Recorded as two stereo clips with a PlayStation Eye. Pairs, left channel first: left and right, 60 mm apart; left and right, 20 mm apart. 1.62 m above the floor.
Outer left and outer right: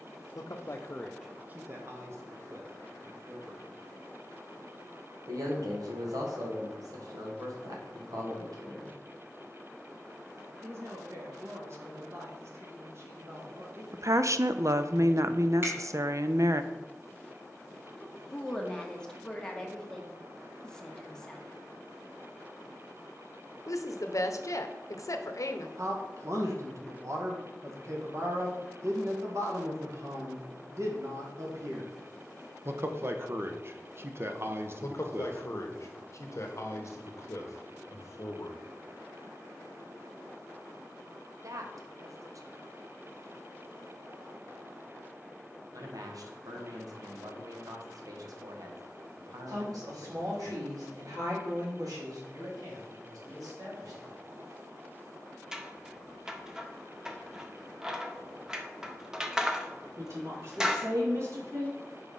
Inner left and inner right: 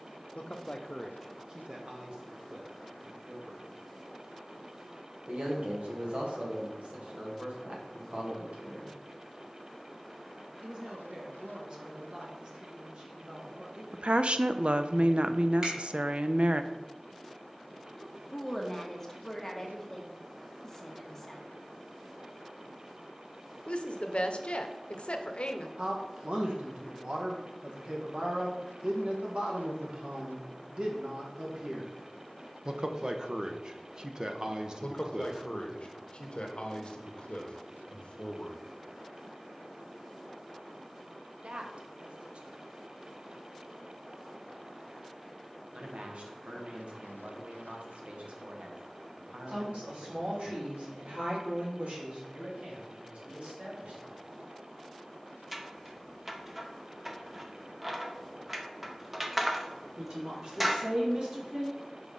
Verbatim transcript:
Look up thy courage. Keep thy eyes on the cliff. Over. The young Genji was also in the position on horseback and followed the tutor. He was no affair of yours who would like his treatment should develop, or if passionate love may not be necessary in marriage. Fool a man is to blurt out everything, he said to himself. This is the best yet, except for Aina. Hop plunged into the water, but the capybara, hidden at the bottom of the pond, did not appear. Look up thy courage. Keep thy eyes. Look up thy courage. Keep thy eyes to the cliff and forward. That. Unabashed, Mermaid's hand luckily across his spacious forehead. Clumps of small trees and high-growing bushes near a camp as he established them. Did you watch this same, Mister Pig?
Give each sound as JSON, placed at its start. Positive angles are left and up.
{"t": 0.3, "sound": "a man speaking", "side_deg": 65, "distance_m": 0.8}
{"t": 5.3, "sound": "a man speaking", "side_deg": -80, "distance_m": 1.9}
{"t": 10.6, "sound": "a woman speaking", "side_deg": -50, "distance_m": 2.0}
{"t": 13.9, "sound": "a woman speaking", "side_deg": -60, "distance_m": 0.5}
{"t": 15.6, "sound": "a finger snap", "side_deg": -40, "distance_m": 2.5}
{"t": 17.9, "sound": "a woman speaking", "side_deg": 10, "distance_m": 1.3}
{"t": 23.7, "sound": "a woman speaking", "side_deg": 65, "distance_m": 0.8}
{"t": 25.8, "sound": "a man speaking", "side_deg": -55, "distance_m": 1.8}
{"t": 32.6, "sound": "a man speaking", "side_deg": -40, "distance_m": 0.8}
{"t": 34.8, "sound": "a man speaking", "side_deg": 55, "distance_m": 1.2}
{"t": 41.4, "sound": "a woman speaking", "side_deg": -65, "distance_m": 0.9}
{"t": 45.7, "sound": "a man speaking", "side_deg": -80, "distance_m": 1.6}
{"t": 49.5, "sound": "a woman speaking", "side_deg": -85, "distance_m": 3.5}
{"t": 52.3, "sound": "a man speaking", "side_deg": -85, "distance_m": 3.5}
{"t": 55.5, "sound": "scissors", "side_deg": -10, "distance_m": 0.7}
{"t": 60.0, "sound": "a woman speaking", "side_deg": -50, "distance_m": 2.5}